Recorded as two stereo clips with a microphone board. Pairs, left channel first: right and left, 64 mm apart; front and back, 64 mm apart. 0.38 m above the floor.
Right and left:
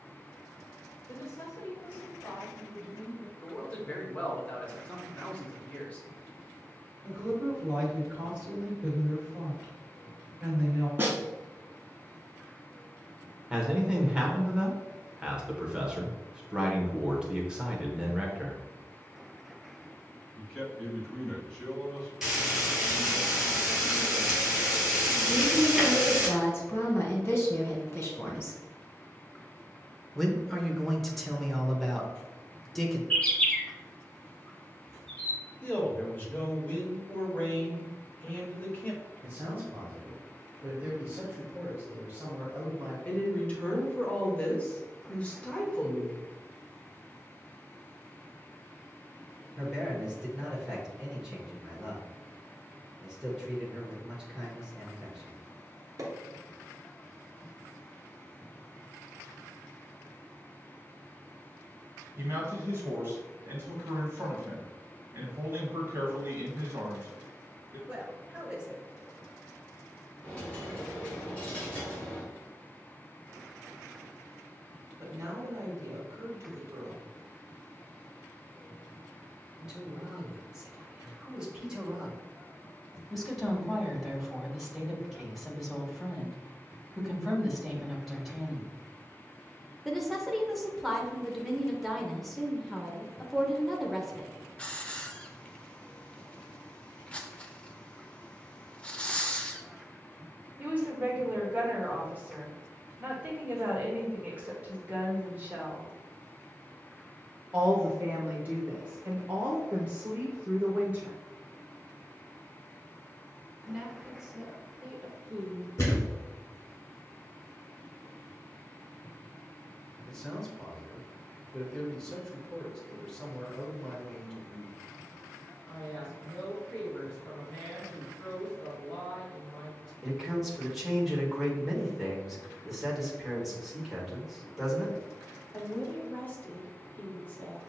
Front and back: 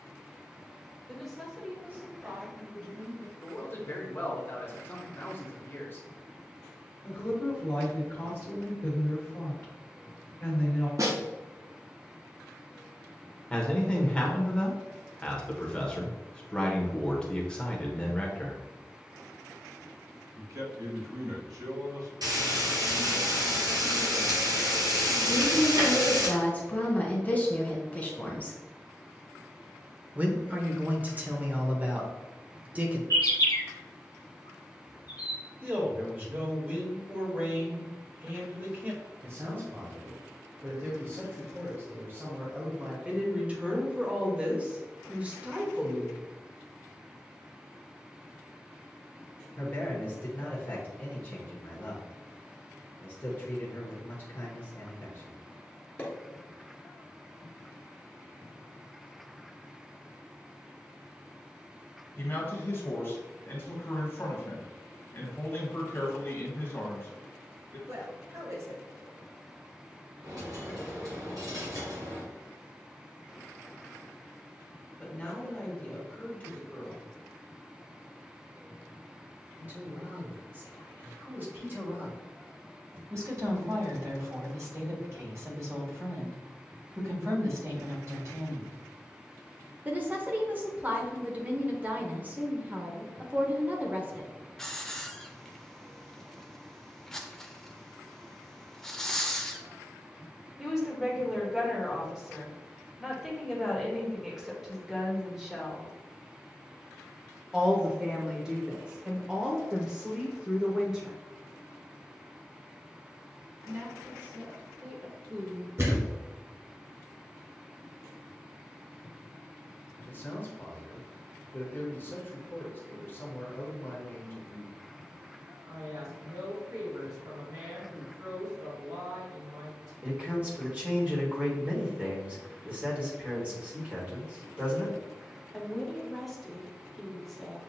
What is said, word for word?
The necessity for surprise made the human people. The world did very well without it for some thousands of years. A glimmer of light had constantly been their front, and they knelt. Has anything happened to them? Asked the professor, striding towards the excited Ned Rector. He kept me between a chill and a Maybe it's one of the gods Brahma and Vishnu hid in fish forms. When are you going to tell me all about Dick and... Still, there was no wind or rain, and the camp... It sounds plausible, but if there be such reports that are somewhere out of my... And in return for all this, you stifle me. Her barrenness did not affect any change in my love. I still treated her with much kindness and affection. He mounted his horse and took her in front of him, and holding her carefully in his arms. Well, how is it? But now an idea occurred to the girl. Peter Rugg, said I. Who is Peter Rugg? Muscat inquired, therefore, the state of the case of his old friend, who confirmed the statement of D'Artagnan. The necessity for supply from the dominion of Dinah soon, however, afforded another respite. He was a regular gunner officer, not thinking about anything except his guns and shells. All the family do this, and all of them sleep through the winter. It sounds positive, but if there be such reports that are somewhere out of my way to read. I ask no favors from a man who throws a lie in my teeth. It accounts for the change in a great many things, the sad disappearance of sea captains, doesn't it? And when he rested, he would say,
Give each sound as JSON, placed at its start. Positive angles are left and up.
{"t": 1.1, "sound": "a woman speaking", "azimuth_deg": -75, "distance_m": 1.2}
{"t": 3.4, "sound": "a man speaking", "azimuth_deg": -30, "distance_m": 1.1}
{"t": 7.0, "sound": "a woman speaking", "azimuth_deg": 30, "distance_m": 1.6}
{"t": 11.0, "sound": "a snare drum", "azimuth_deg": 150, "distance_m": 1.1}
{"t": 13.5, "sound": "a man speaking", "azimuth_deg": 45, "distance_m": 0.9}
{"t": 20.4, "sound": "a man speaking", "azimuth_deg": -170, "distance_m": 1.8}
{"t": 22.2, "sound": "frying", "azimuth_deg": 175, "distance_m": 1.8}
{"t": 25.3, "sound": "a woman speaking", "azimuth_deg": -55, "distance_m": 1.3}
{"t": 30.1, "sound": "a man speaking", "azimuth_deg": -175, "distance_m": 0.9}
{"t": 33.1, "sound": "a bird", "azimuth_deg": -15, "distance_m": 1.2}
{"t": 35.6, "sound": "a man speaking", "azimuth_deg": -135, "distance_m": 1.4}
{"t": 39.2, "sound": "a man speaking", "azimuth_deg": 140, "distance_m": 1.3}
{"t": 43.0, "sound": "a woman speaking", "azimuth_deg": -130, "distance_m": 0.9}
{"t": 49.6, "sound": "a man speaking", "azimuth_deg": 15, "distance_m": 1.1}
{"t": 56.0, "sound": "a pop", "azimuth_deg": 65, "distance_m": 1.4}
{"t": 62.2, "sound": "a man speaking", "azimuth_deg": 45, "distance_m": 1.7}
{"t": 67.9, "sound": "a woman speaking", "azimuth_deg": 160, "distance_m": 1.4}
{"t": 70.2, "sound": "a dropped coin", "azimuth_deg": -160, "distance_m": 2.0}
{"t": 75.0, "sound": "a woman speaking", "azimuth_deg": 70, "distance_m": 1.6}
{"t": 79.6, "sound": "a man speaking", "azimuth_deg": 160, "distance_m": 1.5}
{"t": 83.1, "sound": "a woman speaking", "azimuth_deg": 180, "distance_m": 1.9}
{"t": 89.8, "sound": "a woman speaking", "azimuth_deg": -175, "distance_m": 0.9}
{"t": 94.6, "sound": "a hiss", "azimuth_deg": -70, "distance_m": 0.6}
{"t": 100.6, "sound": "a woman speaking", "azimuth_deg": 105, "distance_m": 1.3}
{"t": 107.5, "sound": "a woman speaking", "azimuth_deg": 110, "distance_m": 0.8}
{"t": 113.7, "sound": "a woman speaking", "azimuth_deg": 160, "distance_m": 1.3}
{"t": 115.8, "sound": "a thud", "azimuth_deg": -140, "distance_m": 2.0}
{"t": 120.1, "sound": "a man speaking", "azimuth_deg": -15, "distance_m": 1.1}
{"t": 125.7, "sound": "a woman speaking", "azimuth_deg": -160, "distance_m": 2.0}
{"t": 130.0, "sound": "a man speaking", "azimuth_deg": 175, "distance_m": 1.4}
{"t": 135.5, "sound": "a woman speaking", "azimuth_deg": -85, "distance_m": 1.1}